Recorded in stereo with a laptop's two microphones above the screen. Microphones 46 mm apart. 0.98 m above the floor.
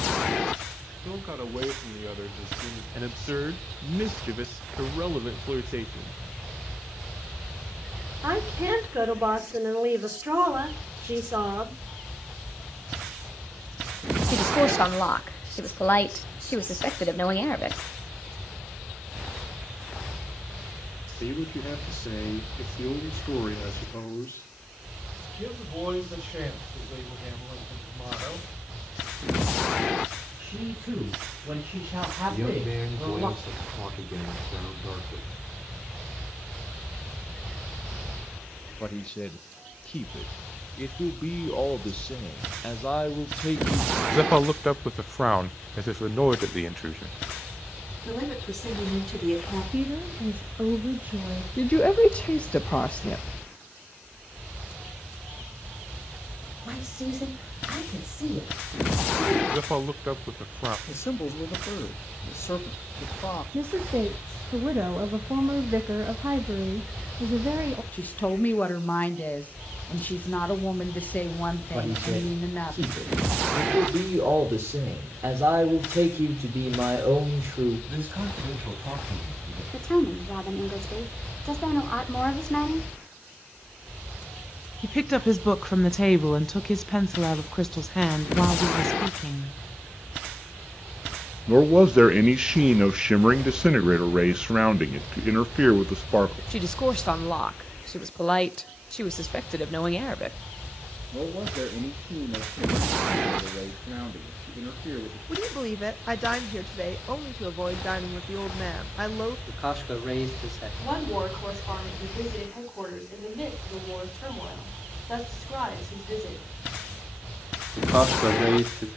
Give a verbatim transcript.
Phil got away from the others as soon as an absurd, mischievous, irrelevant flirtation. I can't go to Boston and leave Estrella, she sobbed. She was forced on Locke. She was polite. She was suspected of knowing Arabic. Say what you have to say. It's the old story, I suppose. Give the boys a chance, was Abraham Lincoln's motto. She, too, when she shall have lived, the young man glanced at the clock again and frowned darkly. But he said, keep it. It will be all the same, as I will take you... Zeppa looked up with a frown, as if annoyed at the intrusion. The limit for sending into the academy... Peter was overjoyed. Did you ever taste a parsnip? Why, Susan, I can see it. Zeppa looked up with a frown. The symbols were the bird, the serpent, the fox. Missus Bates, the widow of a former vicar of Highbury, is a very... She's told me what her mind is, and she's not a woman to say one thing and mean another. Keep it. It will be all the same, as I will take you to be my own true... It is confidential talking, Peter. But tell me, Robin Inglesby, dost thou know aught more of this matter? He picked up his book from the table and took his pencil out of Crystal's hand while he was speaking. Nor was there any sheen of shimmering disintegrator rays surrounding it to interfere with the sparkle. She discoursed on Locke. She was polite. She was suspected of knowing Arabic. Nor was there any sheen of shimmering disintegrator rays surrounding it to interfere with the... Would you believe it? I dined here today only to avoid dining with the old man. I loathed... Lukashka raised his head. One war correspondent who visited headquarters in the midst of the war's turmoil thus describes his visit. Lukashka raised his...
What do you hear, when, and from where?
1.1 s a man speaking: 60° right (ahead or behind), 1.3 m
2.9 s a man speaking: 50° right (ahead or behind), 0.7 m
8.2 s a woman speaking: 60° right (ahead or behind), 3 m
14.3 s a woman speaking: 45° left (ahead or behind), 1.1 m
21.1 s a man speaking: 65° left (ahead or behind), 2 m
25.4 s a man speaking: 15° right (ahead or behind), 5.5 m
30.4 s a man speaking: 35° right (ahead or behind), 5.5 m
32.3 s a man speaking: 10° right (ahead or behind), 3.5 m
38.8 s a man speaking: 25° left (ahead or behind), 0.9 m
44.1 s a man speaking: 5° right (ahead or behind), 0.6 m
48.0 s a woman speaking: 5° left (ahead or behind), 8 m
49.7 s a woman speaking: 35° right (ahead or behind), 1.2 m
51.6 s a woman speaking: 25° left (ahead or behind), 0.7 m
56.6 s a woman speaking: 15° right (ahead or behind), 5.5 m
59.5 s a man speaking: 30° right (ahead or behind), 0.7 m
60.9 s a man speaking: 70° left (ahead or behind), 1.4 m
63.5 s a woman speaking: 55° right (ahead or behind), 1.1 m
67.9 s a woman speaking: 35° left (ahead or behind), 1.2 m
71.7 s a man speaking: 70° right (ahead or behind), 2.5 m
77.9 s a man speaking: 35° right (ahead or behind), 5.5 m
79.7 s a woman speaking: 15° left (ahead or behind), 2.5 m
84.8 s a woman speaking: 10° left (ahead or behind), 0.6 m
91.5 s a man speaking: 15° right (ahead or behind), 0.7 m
96.5 s a woman speaking: 15° left (ahead or behind), 0.6 m
101.1 s a man speaking: 45° right (ahead or behind), 1.9 m
105.3 s a woman speaking: centre (ahead or behind), 0.6 m
109.5 s a man speaking: centre (ahead or behind), 3 m
110.8 s a woman speaking: 5° left (ahead or behind), 8.5 m
117.8 s a man speaking: 30° right (ahead or behind), 2 m